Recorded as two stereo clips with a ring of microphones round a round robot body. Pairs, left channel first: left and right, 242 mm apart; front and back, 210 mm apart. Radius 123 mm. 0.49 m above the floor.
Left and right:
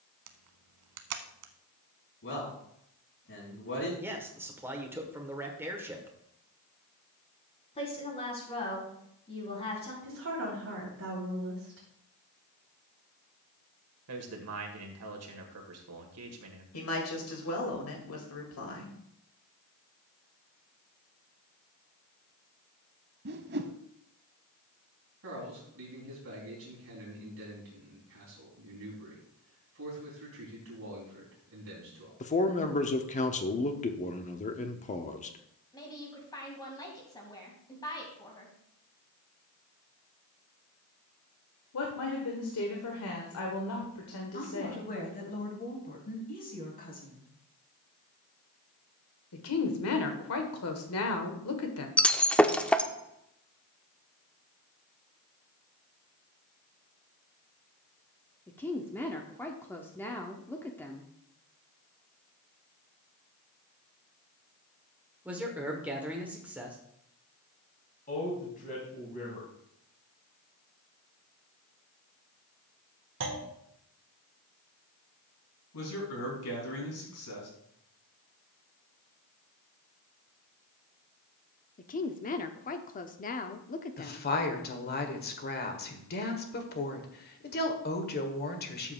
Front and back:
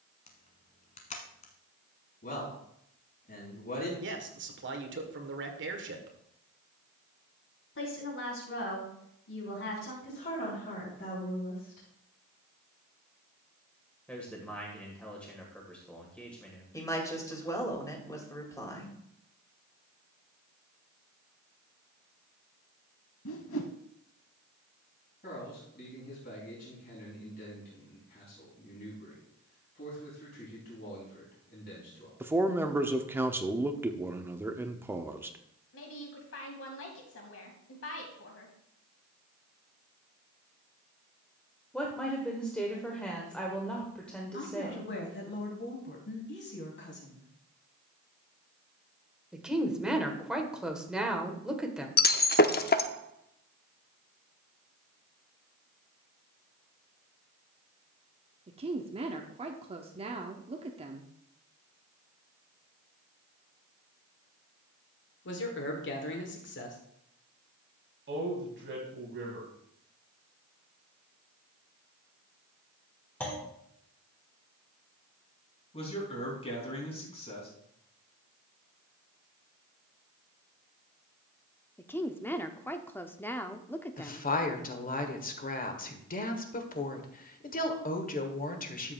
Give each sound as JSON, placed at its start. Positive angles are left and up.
{"t": 0.3, "sound": "a camera shutter", "azimuth_deg": -65, "distance_m": 0.9}
{"t": 2.2, "sound": "a man speaking", "azimuth_deg": 45, "distance_m": 4.5}
{"t": 4.0, "sound": "a man speaking", "azimuth_deg": -170, "distance_m": 1.6}
{"t": 7.8, "sound": "a woman speaking", "azimuth_deg": 25, "distance_m": 4.5}
{"t": 10.0, "sound": "a woman speaking", "azimuth_deg": -60, "distance_m": 4.0}
{"t": 14.1, "sound": "a man speaking", "azimuth_deg": -85, "distance_m": 2.0}
{"t": 16.7, "sound": "a woman speaking", "azimuth_deg": 75, "distance_m": 2.5}
{"t": 23.2, "sound": "a whoosh", "azimuth_deg": -40, "distance_m": 0.7}
{"t": 25.2, "sound": "a man speaking", "azimuth_deg": -55, "distance_m": 4.0}
{"t": 32.2, "sound": "a man speaking", "azimuth_deg": 110, "distance_m": 0.9}
{"t": 35.7, "sound": "a woman speaking", "azimuth_deg": 15, "distance_m": 3.0}
{"t": 41.7, "sound": "a woman speaking", "azimuth_deg": 85, "distance_m": 1.6}
{"t": 44.3, "sound": "a woman speaking", "azimuth_deg": 35, "distance_m": 3.5}
{"t": 49.3, "sound": "a woman speaking", "azimuth_deg": 95, "distance_m": 1.8}
{"t": 52.0, "sound": "breaking glass", "azimuth_deg": 5, "distance_m": 0.5}
{"t": 58.5, "sound": "a woman speaking", "azimuth_deg": 160, "distance_m": 0.9}
{"t": 65.2, "sound": "a man speaking", "azimuth_deg": -5, "distance_m": 1.4}
{"t": 68.1, "sound": "a man speaking", "azimuth_deg": 150, "distance_m": 3.0}
{"t": 73.2, "sound": "a clunk", "azimuth_deg": -80, "distance_m": 1.7}
{"t": 75.7, "sound": "a man speaking", "azimuth_deg": 65, "distance_m": 4.0}
{"t": 81.8, "sound": "a woman speaking", "azimuth_deg": 75, "distance_m": 0.9}
{"t": 84.0, "sound": "a woman speaking", "azimuth_deg": 45, "distance_m": 1.6}